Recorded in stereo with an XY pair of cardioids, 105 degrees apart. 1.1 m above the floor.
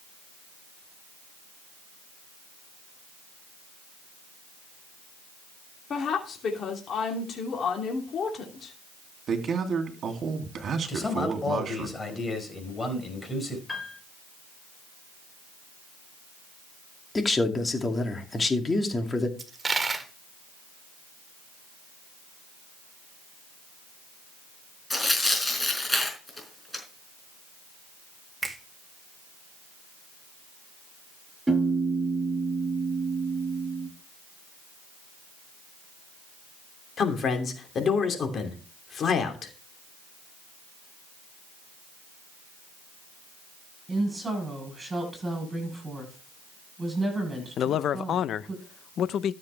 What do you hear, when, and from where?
5.9 s a woman speaking: 55° left, 3 m
9.3 s a man speaking: 55° right, 2.5 m
10.9 s a man speaking: 25° left, 4.5 m
13.7 s a piano: 25° left, 5 m
17.1 s a man speaking: 25° left, 2.5 m
19.4 s a dropped coin: 25° right, 1.8 m
24.9 s tearing paper: 15° left, 4.5 m
28.4 s a finger snap: 25° right, 2.5 m
31.5 s a piano: 5° right, 9.5 m
37.0 s a man speaking: 50° left, 3 m
43.9 s a woman speaking: 20° right, 10 m
47.6 s a man speaking: 65° left, 0.6 m